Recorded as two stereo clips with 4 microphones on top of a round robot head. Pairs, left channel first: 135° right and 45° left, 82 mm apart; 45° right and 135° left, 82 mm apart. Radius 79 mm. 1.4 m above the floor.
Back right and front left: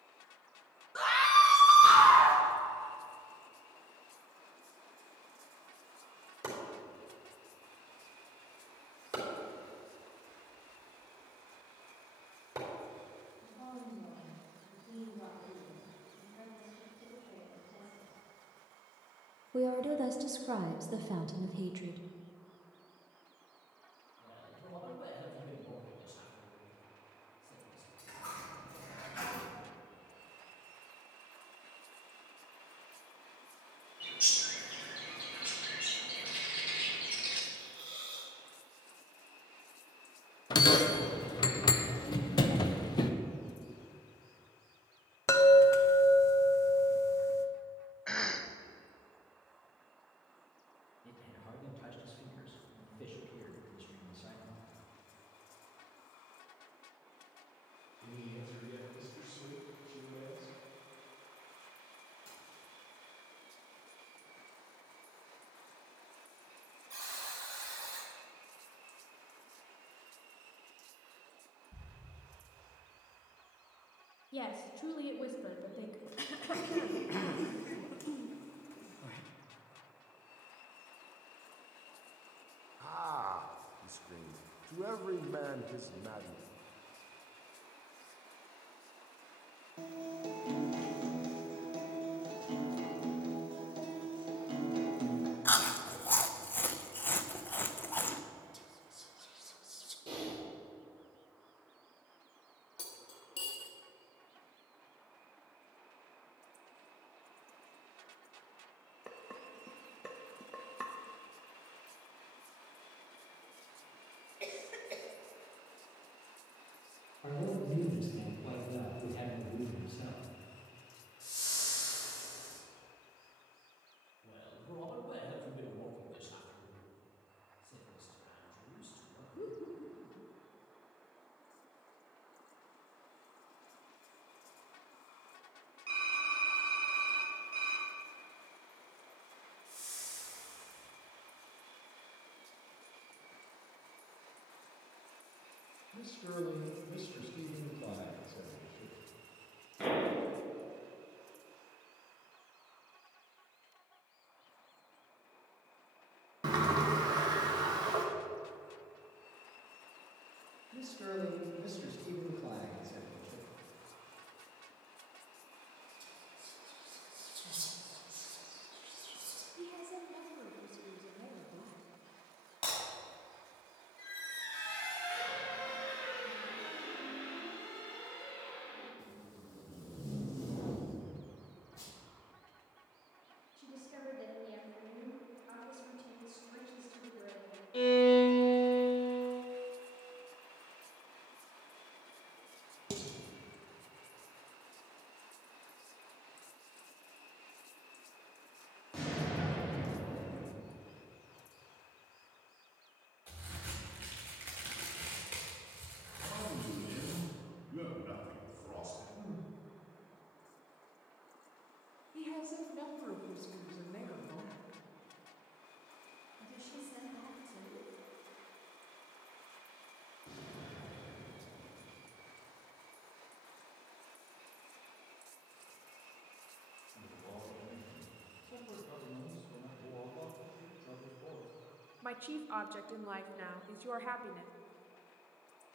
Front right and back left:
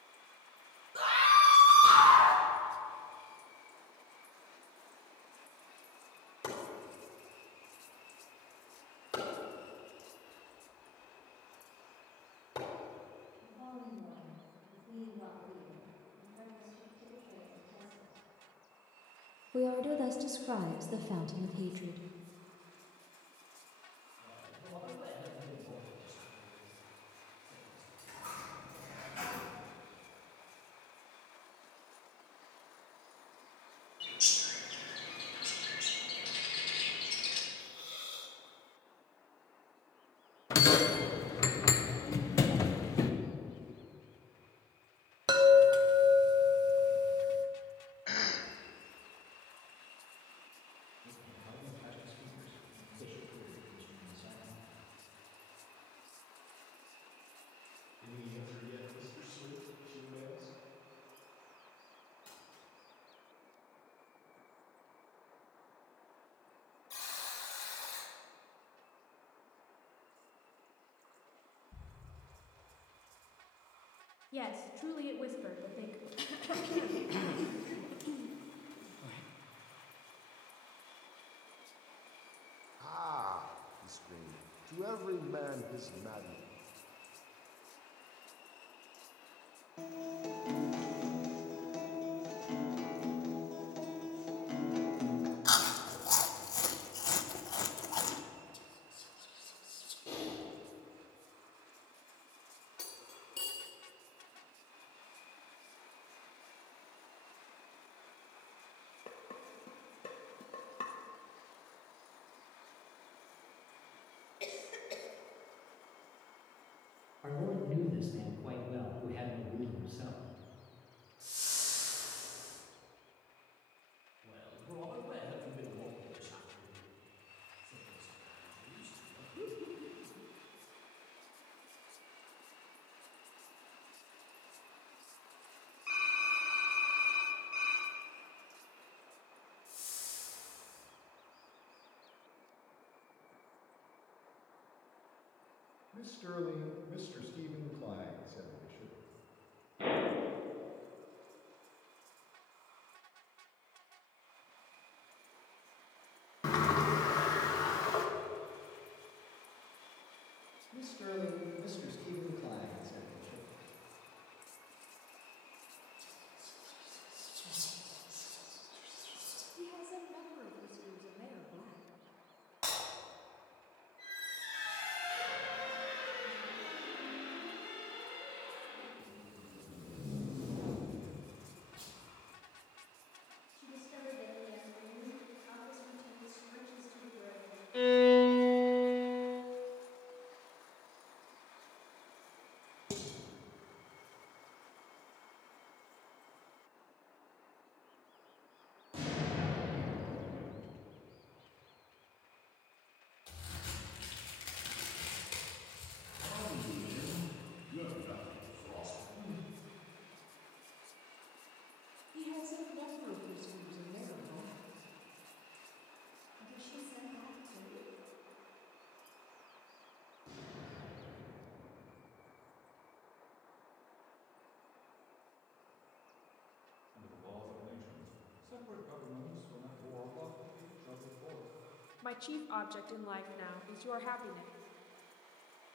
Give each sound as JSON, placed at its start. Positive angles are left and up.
{"t": 0.9, "sound": "a scream", "azimuth_deg": 140, "distance_m": 1.2}
{"t": 6.4, "sound": "chopping", "azimuth_deg": -5, "distance_m": 3.5}
{"t": 13.4, "sound": "a woman speaking", "azimuth_deg": 155, "distance_m": 3.0}
{"t": 19.5, "sound": "a woman speaking", "azimuth_deg": 90, "distance_m": 0.6}
{"t": 24.2, "sound": "a man speaking", "azimuth_deg": 180, "distance_m": 2.5}
{"t": 28.0, "sound": "a dropped coin", "azimuth_deg": 150, "distance_m": 4.0}
{"t": 34.0, "sound": "a bird", "azimuth_deg": -25, "distance_m": 1.2}
{"t": 37.5, "sound": "a hiss", "azimuth_deg": 70, "distance_m": 2.5}
{"t": 40.5, "sound": "a bell", "azimuth_deg": -100, "distance_m": 0.5}
{"t": 45.3, "sound": "a chime", "azimuth_deg": 170, "distance_m": 0.6}
{"t": 48.1, "sound": "a cough", "azimuth_deg": -55, "distance_m": 0.7}
{"t": 51.0, "sound": "a man speaking", "azimuth_deg": 145, "distance_m": 1.8}
{"t": 58.0, "sound": "a man speaking", "azimuth_deg": 70, "distance_m": 4.0}
{"t": 62.2, "sound": "crumpling", "azimuth_deg": 170, "distance_m": 3.0}
{"t": 66.9, "sound": "a buzzer", "azimuth_deg": 0, "distance_m": 1.5}
{"t": 71.7, "sound": "a thud", "azimuth_deg": 25, "distance_m": 3.0}
{"t": 74.3, "sound": "a woman speaking", "azimuth_deg": -100, "distance_m": 0.9}
{"t": 76.1, "sound": "throat clearing", "azimuth_deg": -75, "distance_m": 0.5}
{"t": 82.8, "sound": "a man speaking", "azimuth_deg": 100, "distance_m": 0.5}
{"t": 89.8, "sound": "a guitar", "azimuth_deg": 55, "distance_m": 1.3}
{"t": 95.5, "sound": "chewing", "azimuth_deg": -75, "distance_m": 0.6}
{"t": 98.5, "sound": "whispering", "azimuth_deg": -40, "distance_m": 1.3}
{"t": 100.1, "sound": "typing on a keyboard", "azimuth_deg": 15, "distance_m": 2.5}
{"t": 102.8, "sound": "cutlery clinking", "azimuth_deg": -125, "distance_m": 1.2}
{"t": 109.1, "sound": "dishes clattering", "azimuth_deg": -40, "distance_m": 0.7}
{"t": 114.4, "sound": "a cough", "azimuth_deg": -25, "distance_m": 1.3}
{"t": 117.2, "sound": "a man speaking", "azimuth_deg": -150, "distance_m": 1.9}
{"t": 121.2, "sound": "a whoosh", "azimuth_deg": 180, "distance_m": 2.5}
{"t": 124.2, "sound": "a man speaking", "azimuth_deg": -160, "distance_m": 2.5}
{"t": 129.3, "sound": "laughter", "azimuth_deg": -160, "distance_m": 0.7}
{"t": 135.9, "sound": "typing on a keyboard", "azimuth_deg": 60, "distance_m": 1.5}
{"t": 139.7, "sound": "a whoosh", "azimuth_deg": -55, "distance_m": 0.9}
{"t": 145.9, "sound": "a man speaking", "azimuth_deg": -115, "distance_m": 1.3}
{"t": 149.8, "sound": "a pop", "azimuth_deg": 140, "distance_m": 4.0}
{"t": 156.4, "sound": "a sliding door", "azimuth_deg": 5, "distance_m": 0.8}
{"t": 160.7, "sound": "a man speaking", "azimuth_deg": -10, "distance_m": 1.8}
{"t": 166.0, "sound": "whispering", "azimuth_deg": 60, "distance_m": 2.5}
{"t": 169.6, "sound": "a woman speaking", "azimuth_deg": 70, "distance_m": 1.0}
{"t": 172.6, "sound": "breaking glass", "azimuth_deg": -165, "distance_m": 2.5}
{"t": 174.0, "sound": "a squeak", "azimuth_deg": 155, "distance_m": 1.4}
{"t": 179.0, "sound": "tape being pulled", "azimuth_deg": 170, "distance_m": 1.3}
{"t": 183.6, "sound": "a woman speaking", "azimuth_deg": 15, "distance_m": 3.0}
{"t": 187.7, "sound": "a violin", "azimuth_deg": -120, "distance_m": 0.8}
{"t": 192.9, "sound": "dishes clattering", "azimuth_deg": 80, "distance_m": 0.9}
{"t": 198.9, "sound": "an explosion", "azimuth_deg": 145, "distance_m": 2.5}
{"t": 203.3, "sound": "a crack", "azimuth_deg": -20, "distance_m": 1.3}
{"t": 206.2, "sound": "a man speaking", "azimuth_deg": -15, "distance_m": 3.5}
{"t": 212.1, "sound": "a woman speaking", "azimuth_deg": 145, "distance_m": 1.3}
{"t": 216.4, "sound": "a woman speaking", "azimuth_deg": 100, "distance_m": 2.0}
{"t": 220.2, "sound": "an explosion", "azimuth_deg": 180, "distance_m": 1.4}
{"t": 226.9, "sound": "a man speaking", "azimuth_deg": -175, "distance_m": 2.0}
{"t": 232.0, "sound": "a woman speaking", "azimuth_deg": -20, "distance_m": 0.7}